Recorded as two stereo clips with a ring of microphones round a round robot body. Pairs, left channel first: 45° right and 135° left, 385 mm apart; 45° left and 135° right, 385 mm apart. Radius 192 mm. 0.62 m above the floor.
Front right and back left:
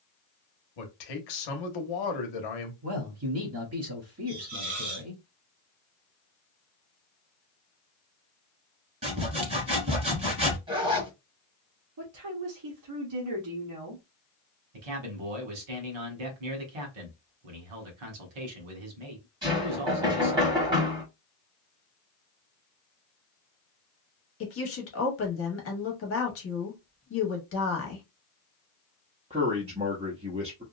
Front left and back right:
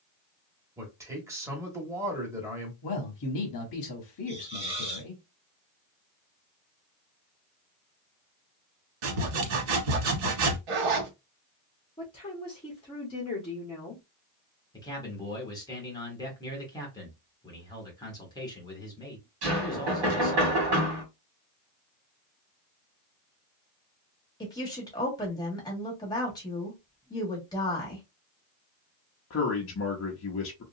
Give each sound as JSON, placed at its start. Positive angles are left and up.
{"t": 0.8, "sound": "a man speaking", "azimuth_deg": -55, "distance_m": 1.0}
{"t": 2.8, "sound": "a man speaking", "azimuth_deg": 85, "distance_m": 1.0}
{"t": 4.3, "sound": "a hiss", "azimuth_deg": 140, "distance_m": 1.9}
{"t": 9.0, "sound": "sawing", "azimuth_deg": -150, "distance_m": 1.5}
{"t": 10.7, "sound": "a zipper", "azimuth_deg": -145, "distance_m": 1.1}
{"t": 12.0, "sound": "a woman speaking", "azimuth_deg": 120, "distance_m": 0.9}
{"t": 14.7, "sound": "a man speaking", "azimuth_deg": 125, "distance_m": 1.4}
{"t": 19.4, "sound": "knocking", "azimuth_deg": -145, "distance_m": 1.6}
{"t": 24.4, "sound": "a woman speaking", "azimuth_deg": -30, "distance_m": 1.3}
{"t": 29.3, "sound": "a man speaking", "azimuth_deg": 70, "distance_m": 0.7}